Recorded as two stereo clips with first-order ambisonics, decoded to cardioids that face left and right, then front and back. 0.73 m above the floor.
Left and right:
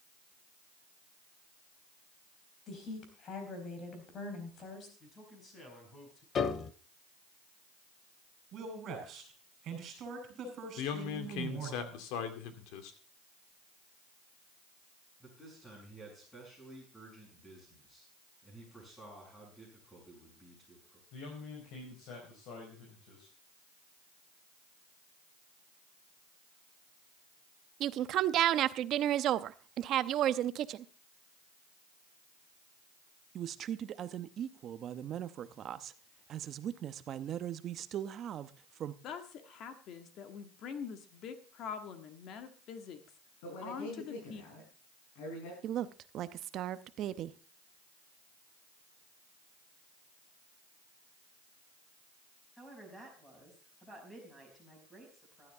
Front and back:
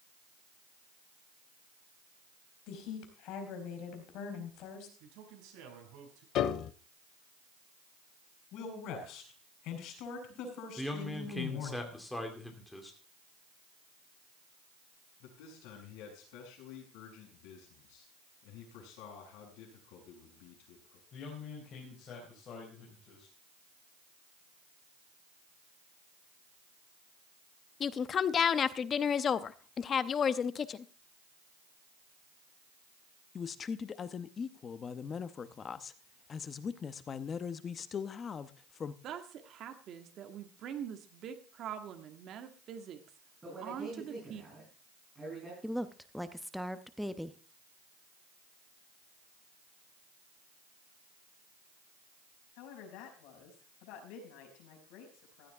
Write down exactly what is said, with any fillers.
The heat aggravated a burning thirst. We took in sail and hove to... We'll rest and start the first thing in the morning. The young man came and sat beside the hypnotist. But this time he had specially urgent business, and he foresaw how difficult it would be to approach. The young man came and sat beside the hypnotist. You can come down after dinner is over and have yours in the kitchen. He was treated as an equal by the Metaphor class, as is witnessed by letters we still have from... Thus it happens that we bring this big problem in metaphysics but when onto I the people. It, I remember... He looked like a starved baby. However, that was about midnight to my great surprise.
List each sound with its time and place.
2.7 s a woman speaking: 30° left, 4 m
5.0 s a man speaking: 155° left, 4.5 m
6.3 s a piano: 35° left, 0.7 m
8.5 s a man speaking: 35° right, 5 m
10.8 s a man speaking: 85° left, 2.5 m
15.2 s a man speaking: 5° left, 5.5 m
21.1 s a man speaking: 55° left, 4 m
27.8 s a woman speaking: 55° right, 0.6 m
33.4 s a woman speaking: 55° right, 0.7 m
39.0 s a woman speaking: 130° left, 1.4 m
43.4 s a man speaking: 100° left, 7 m
45.6 s a woman speaking: 85° right, 0.6 m
52.6 s a woman speaking: 5° left, 5 m